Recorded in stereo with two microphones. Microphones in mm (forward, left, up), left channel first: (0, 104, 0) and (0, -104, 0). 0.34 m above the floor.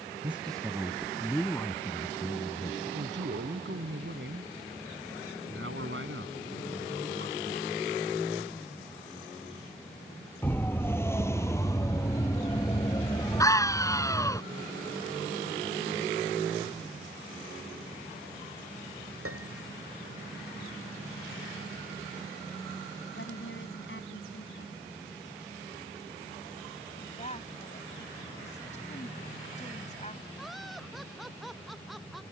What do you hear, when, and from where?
0.2 s a man speaking: 30° right (ahead or behind); by 2.8 s 20° left (ahead or behind)
2.9 s a man speaking: 60° right (ahead or behind)
5.5 s a man speaking: 70° right (ahead or behind)
10.4 s a siren: 10° left (ahead or behind); by 14.4 s 20° left (ahead or behind)
13.4 s a scream: 15° left (ahead or behind)
19.2 s a piano: 85° right
23.1 s a woman speaking: 65° left (ahead or behind)
27.0 s a woman speaking: 30° left (ahead or behind)
30.4 s laughter: centre (ahead or behind)